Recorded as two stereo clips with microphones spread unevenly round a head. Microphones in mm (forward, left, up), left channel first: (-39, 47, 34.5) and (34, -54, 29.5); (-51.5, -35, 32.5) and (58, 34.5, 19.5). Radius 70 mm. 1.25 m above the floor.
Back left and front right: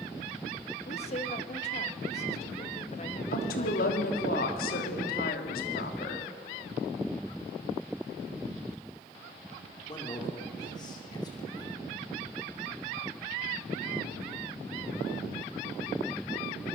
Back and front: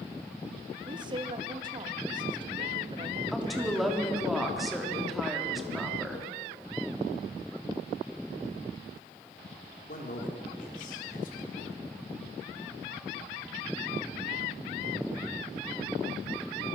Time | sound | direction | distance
0.9 | a woman speaking | 85° left | 2 m
3.3 | a woman speaking | 120° left | 3 m
9.9 | a man speaking | 175° right | 5 m